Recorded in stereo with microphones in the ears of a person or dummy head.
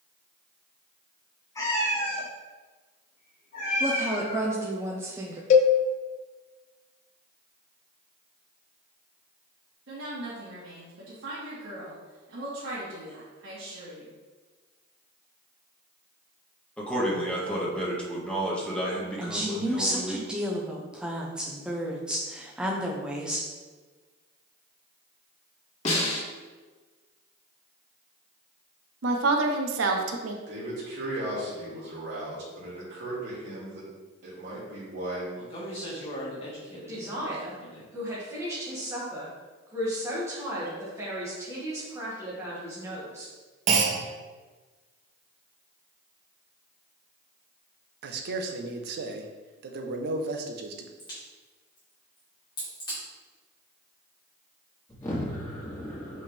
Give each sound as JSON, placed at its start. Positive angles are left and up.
{"t": 1.6, "sound": "a cat meowing", "side_deg": 25, "distance_m": 2.0}
{"t": 3.8, "sound": "a woman speaking", "side_deg": -15, "distance_m": 0.7}
{"t": 5.5, "sound": "a cowbell", "side_deg": 45, "distance_m": 0.5}
{"t": 9.9, "sound": "a woman speaking", "side_deg": -85, "distance_m": 2.5}
{"t": 16.8, "sound": "a man speaking", "side_deg": 5, "distance_m": 1.2}
{"t": 19.2, "sound": "a woman speaking", "side_deg": -5, "distance_m": 0.9}
{"t": 25.9, "sound": "a snare drum", "side_deg": 40, "distance_m": 1.9}
{"t": 29.0, "sound": "a woman speaking", "side_deg": -80, "distance_m": 0.9}
{"t": 30.5, "sound": "a man speaking", "side_deg": -65, "distance_m": 2.5}
{"t": 35.4, "sound": "a man speaking", "side_deg": 40, "distance_m": 1.9}
{"t": 36.9, "sound": "a man speaking", "side_deg": -15, "distance_m": 2.0}
{"t": 43.7, "sound": "a clunk", "side_deg": -45, "distance_m": 0.9}
{"t": 48.0, "sound": "a man speaking", "side_deg": -60, "distance_m": 0.8}
{"t": 51.0, "sound": "a crack", "side_deg": 30, "distance_m": 2.5}
{"t": 54.9, "sound": "an explosion", "side_deg": 20, "distance_m": 1.7}